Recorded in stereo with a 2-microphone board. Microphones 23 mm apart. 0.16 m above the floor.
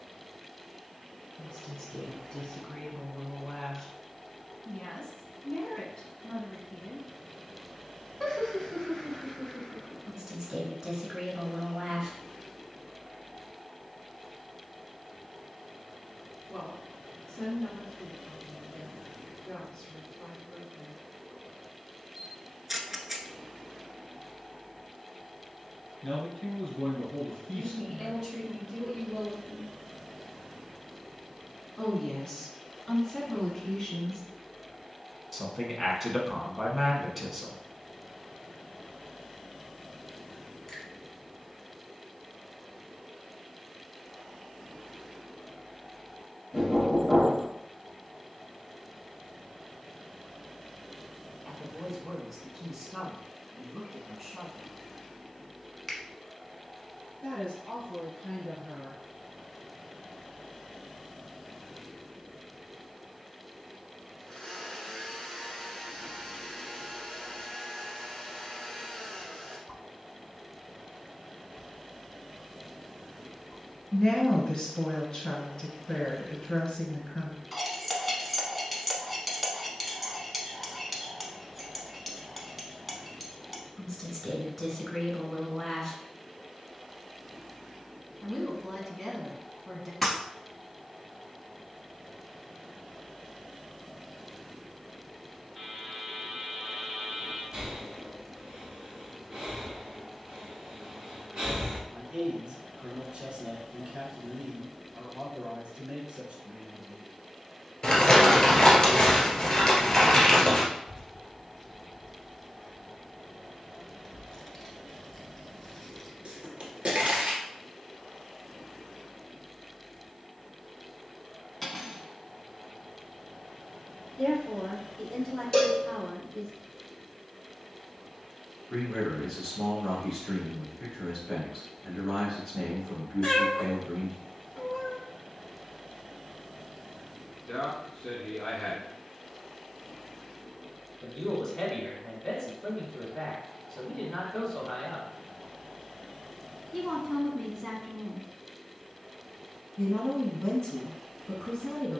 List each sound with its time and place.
1.4 s a woman speaking: 30° left (ahead or behind), 2 m; by 4.0 s 15° left (ahead or behind), 1.3 m
4.7 s a woman speaking: 40° left (ahead or behind), 1.3 m
8.2 s laughter: 25° left (ahead or behind), 1.3 m
10.1 s a woman speaking: 25° right (ahead or behind), 1.4 m
16.5 s a woman speaking: 10° left (ahead or behind), 1.3 m
22.2 s a camera shutter: 10° right (ahead or behind), 0.5 m
26.0 s a man speaking: 30° left (ahead or behind), 2 m
27.5 s a woman speaking: 10° right (ahead or behind), 2.5 m
31.8 s a woman speaking: 20° left (ahead or behind), 1.8 m
35.3 s a man speaking: 5° right (ahead or behind), 1.0 m
40.7 s a finger snap: centre (ahead or behind), 1.1 m
46.5 s knocking: 10° right (ahead or behind), 1.9 m
51.5 s a man speaking: 10° right (ahead or behind), 1.2 m
55.9 s a finger snap: centre (ahead or behind), 0.8 m
57.2 s a woman speaking: 30° left (ahead or behind), 1.8 m
64.2 s a blender: 20° left (ahead or behind), 1.5 m
69.7 s a whoosh: 55° left (ahead or behind), 0.6 m
73.9 s a woman speaking: 30° left (ahead or behind), 1.4 m
77.5 s cutlery clinking: 5° right (ahead or behind), 0.6 m
83.8 s a woman speaking: centre (ahead or behind), 1.6 m
88.2 s a woman speaking: 5° right (ahead or behind), 1.2 m
90.0 s breaking glass: 5° left (ahead or behind), 1.3 m
95.6 s a buzzer: 5° right (ahead or behind), 1.0 m
97.5 s breathing: 35° right (ahead or behind), 1.5 m
101.9 s a man speaking: 40° right (ahead or behind), 1.4 m
107.8 s crumpling: 30° left (ahead or behind), 1.5 m
110.7 s a child speaking: 15° left (ahead or behind), 1.2 m
116.2 s a pop: 60° right (ahead or behind), 1.3 m
121.6 s cutlery clinking: centre (ahead or behind), 0.8 m
124.2 s a woman speaking: 10° left (ahead or behind), 1.8 m
125.5 s a cowbell: 20° left (ahead or behind), 1.8 m
128.7 s a man speaking: 10° left (ahead or behind), 1.8 m
133.2 s a cat meowing: 35° left (ahead or behind), 2 m
137.5 s a man speaking: 25° left (ahead or behind), 1.2 m
141.0 s a man speaking: 15° left (ahead or behind), 1.3 m
146.7 s a woman speaking: centre (ahead or behind), 1.0 m
149.8 s a woman speaking: 30° left (ahead or behind), 1.5 m